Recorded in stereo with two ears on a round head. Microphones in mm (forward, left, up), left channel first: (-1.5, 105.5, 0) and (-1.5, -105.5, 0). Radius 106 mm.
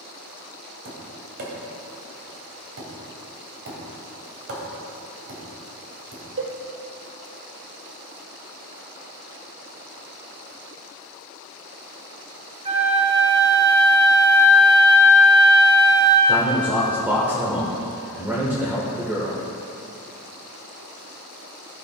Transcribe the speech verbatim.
Diamond was off his box in a moment and running to the help of the girl.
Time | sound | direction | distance
0.8 | tapping | 55° right (ahead or behind) | 1.9 m
6.4 | a cowbell | 55° right (ahead or behind) | 1.0 m
12.7 | a flute | 20° right (ahead or behind) | 1.9 m
16.3 | a man speaking | 10° right (ahead or behind) | 1.3 m